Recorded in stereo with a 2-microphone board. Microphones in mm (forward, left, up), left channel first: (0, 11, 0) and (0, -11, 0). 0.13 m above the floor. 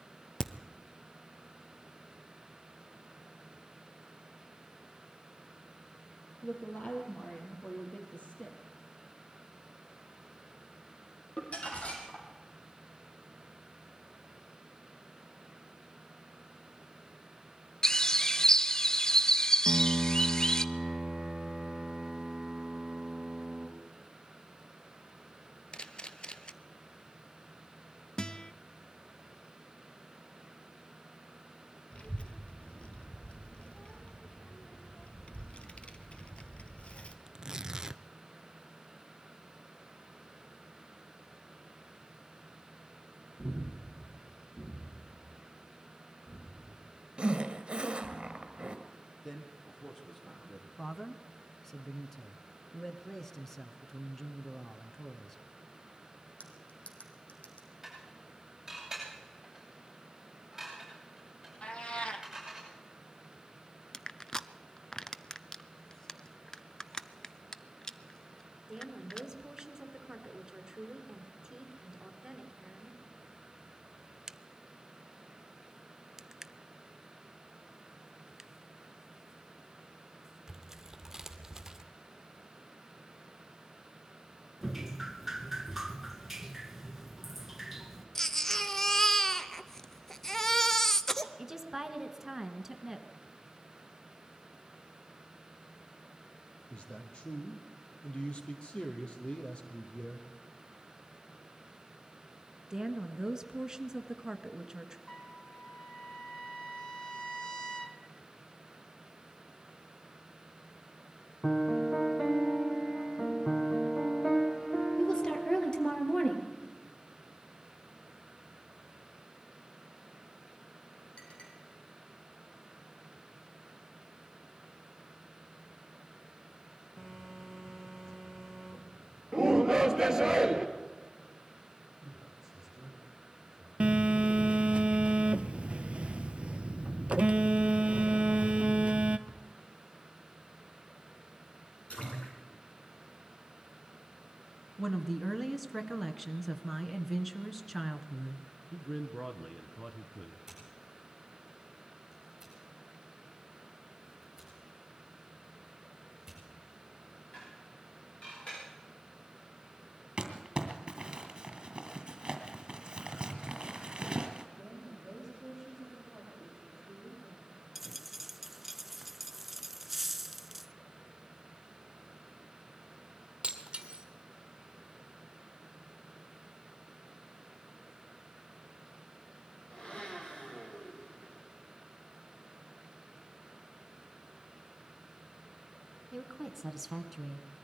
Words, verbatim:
Look alive, Martin, or you'll get the stick. Then a horse was found. Father, said Benito, who had placed himself between Junior Doral and Torres. Damn on those portions of the carpet which are truly antique and authentic, Aaron. It just bided its time and took note. Is that true? And do you speak seriously? Asked Riviere. Damned on those portions of the carpet which are true. We will start early tomorrow morning. Special! One of the earliest recollections of my adventurous childhood. He grinned broadly and thought he could. They were quite satisfactory.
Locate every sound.
0.4 s a crack: 35° left (ahead or behind), 1.0 m
6.4 s a woman speaking: 65° left (ahead or behind), 4.5 m
11.4 s crumpling: 70° left (ahead or behind), 4.5 m
17.8 s a bird: 30° left (ahead or behind), 0.6 m
19.6 s a piano: centre (ahead or behind), 4 m
25.7 s a camera shutter: 45° left (ahead or behind), 0.6 m
28.2 s a guitar: 35° left (ahead or behind), 0.6 m
31.9 s a child speaking: 65° left (ahead or behind), 1.5 m
37.3 s tearing paper: 35° right (ahead or behind), 0.5 m
43.4 s breathing: 15° left (ahead or behind), 9 m
47.2 s a zipper: 55° right (ahead or behind), 1.6 m
49.2 s a man speaking: 15° left (ahead or behind), 3.5 m
50.8 s a man speaking: 15° left (ahead or behind), 1.1 m
56.4 s cutlery clinking: 75° left (ahead or behind), 3 m
57.8 s dishes clattering: 15° right (ahead or behind), 9.5 m
61.6 s a cat meowing: 60° left (ahead or behind), 1.4 m
63.9 s crushing: 25° left (ahead or behind), 0.7 m
68.7 s a woman speaking: 35° right (ahead or behind), 1.9 m
74.3 s a crack: 20° right (ahead or behind), 0.5 m
80.5 s tearing paper: 20° right (ahead or behind), 2.0 m
84.6 s dripping: 10° right (ahead or behind), 1.9 m
88.2 s a baby crying: 20° left (ahead or behind), 0.8 m
91.4 s a woman speaking: 20° right (ahead or behind), 1.5 m
96.7 s a man speaking: 50° left (ahead or behind), 3 m
102.7 s a woman speaking: 30° right (ahead or behind), 1.4 m
105.1 s a trumpet: 45° left (ahead or behind), 1.4 m
111.4 s a piano: 20° left (ahead or behind), 1.7 m
115.0 s a woman speaking: 35° left (ahead or behind), 3 m
121.2 s a clink: 60° left (ahead or behind), 4.5 m
127.0 s a phone buzzing: 20° left (ahead or behind), 2.5 m
129.3 s a shout: 30° right (ahead or behind), 1.8 m
132.0 s a man speaking: 15° right (ahead or behind), 8 m
133.8 s a phone buzzing: 70° right (ahead or behind), 0.6 m
139.3 s a splash: 75° left (ahead or behind), 8 m
144.8 s a woman speaking: centre (ahead or behind), 1.5 m
148.7 s a man speaking: centre (ahead or behind), 1.1 m
150.5 s scissors: 15° right (ahead or behind), 8.5 m
157.3 s dishes clattering: 45° left (ahead or behind), 9.5 m
160.2 s crumpling: 45° right (ahead or behind), 2.5 m
164.6 s a woman speaking: 5° right (ahead or behind), 8 m
167.8 s a dropped coin: 10° right (ahead or behind), 0.5 m
173.4 s breaking glass: 50° right (ahead or behind), 1.9 m
179.7 s a blender: 50° left (ahead or behind), 5.5 m
186.1 s a woman speaking: 5° right (ahead or behind), 1.4 m